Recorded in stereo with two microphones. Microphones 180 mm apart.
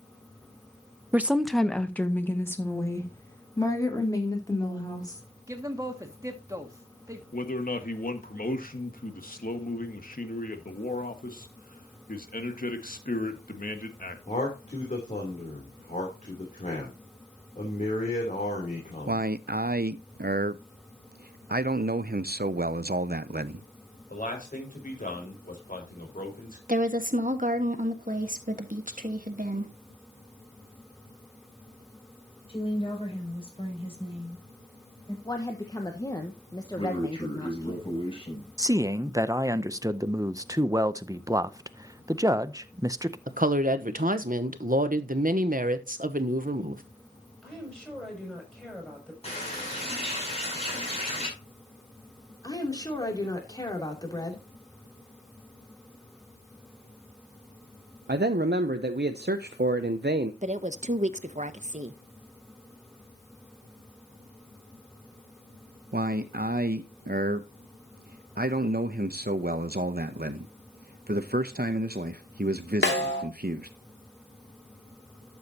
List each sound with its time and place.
1.1 s a woman speaking: 10° right (ahead or behind), 0.6 m; by 5.2 s 20° left (ahead or behind), 3.5 m
5.5 s a man speaking: 20° right (ahead or behind), 2.0 m
7.3 s a man speaking: 50° left (ahead or behind), 1.5 m
14.3 s a man speaking: 40° left (ahead or behind), 3 m
19.1 s a man speaking: 60° right (ahead or behind), 0.5 m
24.1 s a man speaking: 50° left (ahead or behind), 5 m
26.7 s a woman speaking: 50° right (ahead or behind), 1.4 m
32.5 s a woman speaking: 30° left (ahead or behind), 6 m
35.2 s a woman speaking: 20° left (ahead or behind), 1.2 m
36.8 s a man speaking: 30° left (ahead or behind), 6.5 m
38.6 s a man speaking: 20° right (ahead or behind), 0.6 m
43.3 s a woman speaking: 50° right (ahead or behind), 0.9 m
47.4 s a woman speaking: 5° left (ahead or behind), 6.5 m
49.2 s a running tap: 35° left (ahead or behind), 6 m
52.4 s a woman speaking: 20° left (ahead or behind), 3 m
58.1 s a man speaking: 65° right (ahead or behind), 0.6 m
60.4 s a woman speaking: 40° right (ahead or behind), 0.8 m
65.9 s a man speaking: 60° right (ahead or behind), 0.7 m
72.8 s a snare drum: 85° left, 2.5 m